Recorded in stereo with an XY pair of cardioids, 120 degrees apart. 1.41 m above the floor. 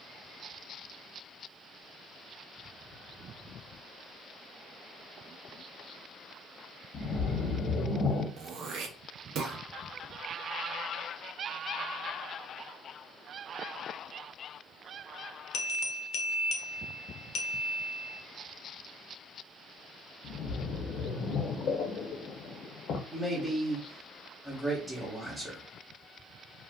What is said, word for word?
May be a great deal wiser.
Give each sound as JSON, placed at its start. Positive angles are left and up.
{"t": 6.9, "sound": "a splash", "azimuth_deg": 35, "distance_m": 0.7}
{"t": 8.4, "sound": "throat clearing", "azimuth_deg": -65, "distance_m": 0.5}
{"t": 15.5, "sound": "a bell", "azimuth_deg": 60, "distance_m": 0.5}
{"t": 20.2, "sound": "a splash", "azimuth_deg": 60, "distance_m": 0.5}
{"t": 23.1, "sound": "a man speaking", "azimuth_deg": 0, "distance_m": 0.9}